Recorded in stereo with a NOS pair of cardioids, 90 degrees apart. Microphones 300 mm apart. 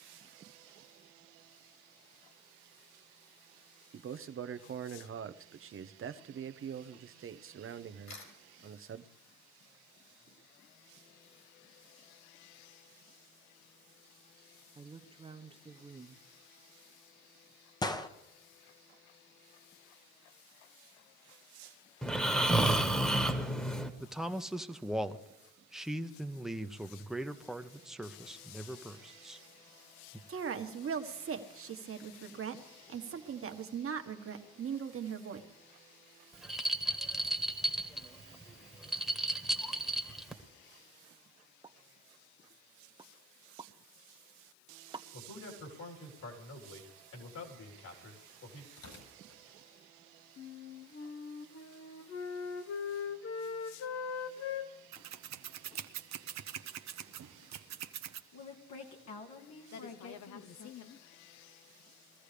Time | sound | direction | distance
3.9 | a man speaking | 45° right | 0.8 m
8.1 | a camera shutter | 65° left | 3.5 m
14.8 | a woman speaking | 20° right | 1.1 m
17.8 | a gunshot | 15° left | 1.0 m
22.0 | snoring | 5° left | 1.6 m
24.0 | a man speaking | straight ahead | 1.0 m
30.3 | a woman speaking | 45° right | 1.6 m
36.3 | a rattle | straight ahead | 1.6 m
41.6 | a pop | 15° right | 0.8 m
45.1 | a man speaking | 65° left | 4 m
48.8 | tearing paper | 65° left | 4.5 m
50.4 | a flute | 55° left | 1.1 m
54.9 | scissors | 65° right | 0.9 m
58.3 | a woman speaking | 65° left | 2.0 m
59.7 | a woman speaking | 65° left | 1.0 m